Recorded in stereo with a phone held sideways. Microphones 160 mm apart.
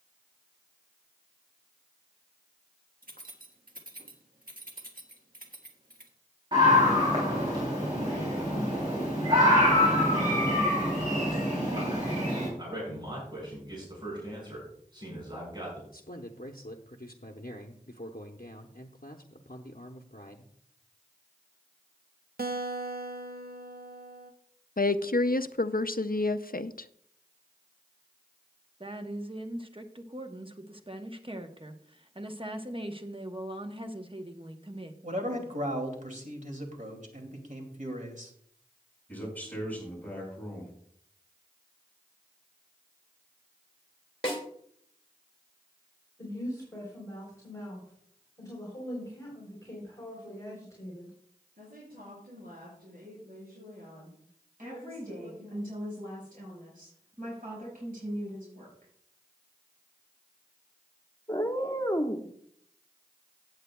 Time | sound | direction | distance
3.0 | keys jangling | 65° right (ahead or behind) | 1.4 m
6.5 | a scream | 35° right (ahead or behind) | 3 m
12.6 | a man speaking | 30° right (ahead or behind) | 5.5 m
15.9 | a man speaking | 65° left (ahead or behind) | 0.8 m
22.4 | a guitar | 85° right | 0.7 m
24.8 | a woman speaking | 70° left (ahead or behind) | 0.5 m
28.8 | a woman speaking | 35° right (ahead or behind) | 0.9 m
35.0 | a man speaking | 55° right (ahead or behind) | 2.5 m
39.1 | a man speaking | 10° left (ahead or behind) | 5.5 m
44.2 | a snare drum | 35° left (ahead or behind) | 2.5 m
46.2 | a woman speaking | 20° left (ahead or behind) | 4 m
51.6 | a woman speaking | 85° right | 5 m
54.6 | a woman speaking | 65° right (ahead or behind) | 5 m
61.3 | a cat meowing | 25° left (ahead or behind) | 0.9 m